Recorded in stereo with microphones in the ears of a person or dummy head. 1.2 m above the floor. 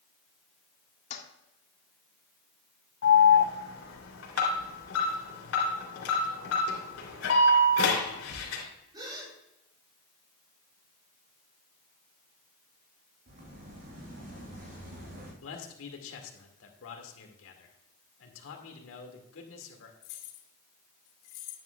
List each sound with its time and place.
1.1 s a toilet flushing: 40° left (ahead or behind), 1.6 m
3.0 s an alarm: 80° left, 3 m
8.9 s a gasp: 30° right (ahead or behind), 4.5 m
13.3 s footsteps: 55° right (ahead or behind), 3.5 m; by 15.3 s 50° right (ahead or behind), 5 m
15.4 s a man speaking: 80° left, 2 m
20.0 s keys jangling: 75° left (ahead or behind), 2.0 m